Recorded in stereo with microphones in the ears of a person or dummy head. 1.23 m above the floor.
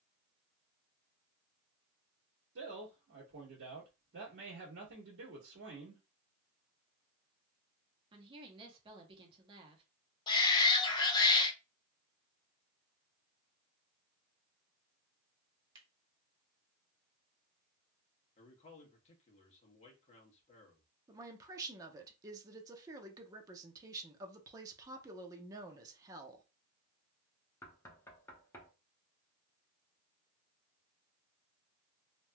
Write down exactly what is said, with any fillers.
Still, I pointed out, that may have nothing to do with Swain. On hearing this, Bella began to laugh. I recall in particular some white-crowned sparrow. But my impression of it is that it's a fairly good representation of the place popularly known as Hell.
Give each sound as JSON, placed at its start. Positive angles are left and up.
{"t": 2.5, "sound": "a man speaking", "side_deg": -70, "distance_m": 1.4}
{"t": 8.1, "sound": "a woman speaking", "side_deg": -30, "distance_m": 1.1}
{"t": 10.3, "sound": "a shout", "side_deg": 25, "distance_m": 1.2}
{"t": 15.8, "sound": "scissors", "side_deg": -30, "distance_m": 1.4}
{"t": 18.4, "sound": "a man speaking", "side_deg": 40, "distance_m": 1.2}
{"t": 21.1, "sound": "a woman speaking", "side_deg": -20, "distance_m": 0.8}
{"t": 27.6, "sound": "knocking", "side_deg": 15, "distance_m": 0.8}